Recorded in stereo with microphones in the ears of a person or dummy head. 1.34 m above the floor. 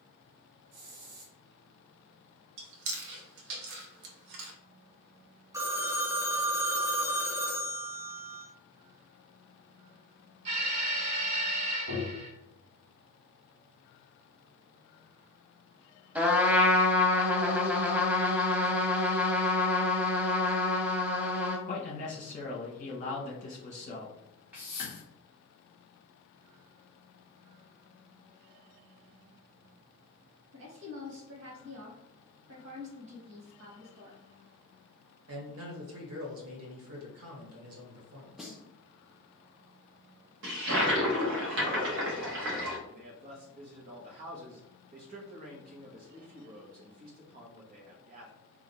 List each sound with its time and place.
0.7 s a hiss: 60° right (ahead or behind), 0.7 m
2.6 s chewing: 65° right (ahead or behind), 0.5 m
5.5 s a phone ringing: 15° right (ahead or behind), 0.5 m
10.4 s an alarm: 40° right (ahead or behind), 0.7 m
11.9 s tapping: 35° right (ahead or behind), 1.6 m
16.1 s a trumpet: 10° right (ahead or behind), 0.7 m
21.7 s a man speaking: 40° left (ahead or behind), 1.2 m
24.5 s a whoosh: 10° right (ahead or behind), 1.8 m
30.5 s a woman speaking: 70° right (ahead or behind), 1.2 m
35.3 s a man speaking: 75° right (ahead or behind), 1.4 m
38.4 s a snare drum: centre (ahead or behind), 0.5 m
40.4 s a toilet flushing: 65° right (ahead or behind), 0.8 m
42.9 s a man speaking: 45° right (ahead or behind), 1.0 m